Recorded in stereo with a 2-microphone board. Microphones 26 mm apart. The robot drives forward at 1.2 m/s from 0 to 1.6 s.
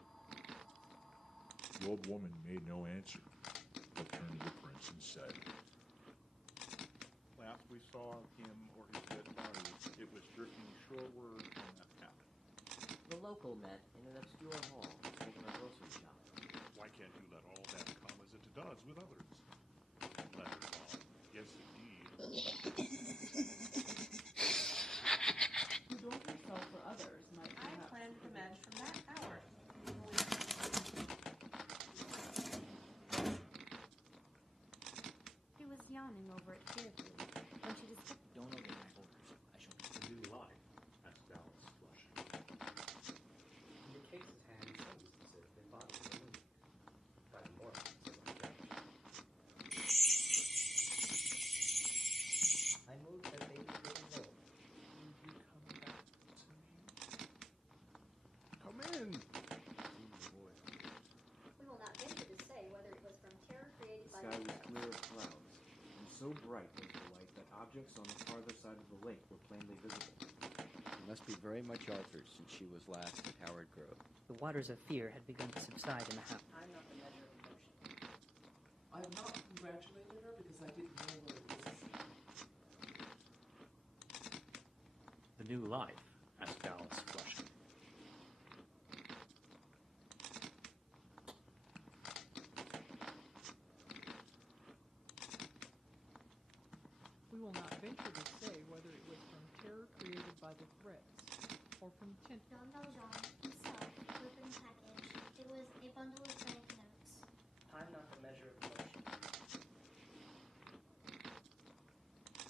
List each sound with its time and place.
1.8 s a man speaking: 35° left (ahead or behind), 0.9 m
7.4 s a man speaking: 50° left (ahead or behind), 0.9 m
13.1 s a man speaking: 5° left (ahead or behind), 1.3 m
16.8 s a man speaking: 5° right (ahead or behind), 1.1 m
22.2 s laughter: 30° left (ahead or behind), 0.7 m
25.9 s a woman speaking: 70° left (ahead or behind), 2 m
27.6 s a woman speaking: 30° right (ahead or behind), 6.5 m
29.2 s a cupboard door: 5° left (ahead or behind), 0.7 m
35.6 s a woman speaking: 70° left (ahead or behind), 1.5 m
38.2 s a man speaking: 20° right (ahead or behind), 1.5 m
40.0 s a man speaking: 80° left, 2.5 m
43.9 s a man speaking: 65° right (ahead or behind), 5 m
49.7 s a drill: 5° left (ahead or behind), 1.2 m
52.9 s a man speaking: 20° left (ahead or behind), 4 m
54.9 s a woman speaking: 65° right (ahead or behind), 2 m
58.6 s a man speaking: 10° left (ahead or behind), 0.8 m
61.6 s a woman speaking: 55° right (ahead or behind), 5 m
64.0 s a man speaking: 70° left (ahead or behind), 1.2 m
71.0 s a man speaking: 5° left (ahead or behind), 0.7 m
74.3 s a man speaking: 75° right (ahead or behind), 0.8 m
76.5 s a man speaking: 20° left (ahead or behind), 2.5 m
78.9 s a woman speaking: 15° right (ahead or behind), 9 m
85.4 s a man speaking: 75° right (ahead or behind), 1.0 m
91.3 s tapping: 40° right (ahead or behind), 0.6 m
97.3 s a woman speaking: 40° right (ahead or behind), 0.9 m
102.5 s a woman speaking: centre (ahead or behind), 7 m
107.7 s a man speaking: 30° right (ahead or behind), 7 m